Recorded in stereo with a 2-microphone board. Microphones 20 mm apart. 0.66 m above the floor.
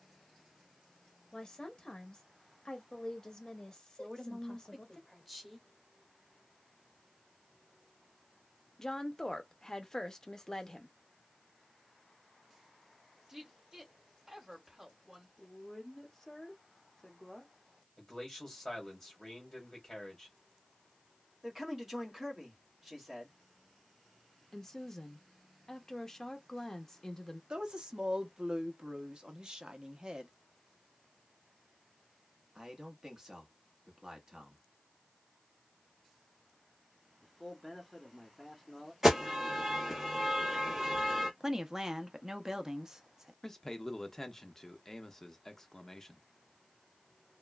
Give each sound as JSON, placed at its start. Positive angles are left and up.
{"t": 1.3, "sound": "a woman speaking", "side_deg": 35, "distance_m": 0.7}
{"t": 4.0, "sound": "a woman speaking", "side_deg": -10, "distance_m": 0.9}
{"t": 8.8, "sound": "a woman speaking", "side_deg": 25, "distance_m": 0.5}
{"t": 13.3, "sound": "a woman speaking", "side_deg": -25, "distance_m": 1.8}
{"t": 15.4, "sound": "a woman speaking", "side_deg": 20, "distance_m": 1.0}
{"t": 18.0, "sound": "a man speaking", "side_deg": 15, "distance_m": 1.4}
{"t": 21.4, "sound": "a man speaking", "side_deg": -10, "distance_m": 1.5}
{"t": 24.5, "sound": "a woman speaking", "side_deg": 20, "distance_m": 0.6}
{"t": 27.5, "sound": "a woman speaking", "side_deg": -40, "distance_m": 0.7}
{"t": 32.5, "sound": "a man speaking", "side_deg": -25, "distance_m": 1.1}
{"t": 37.2, "sound": "a man speaking", "side_deg": 0, "distance_m": 0.7}
{"t": 39.0, "sound": "an alarm", "side_deg": -20, "distance_m": 1.3}
{"t": 41.4, "sound": "a woman speaking", "side_deg": -25, "distance_m": 0.5}
{"t": 43.4, "sound": "a man speaking", "side_deg": 20, "distance_m": 0.5}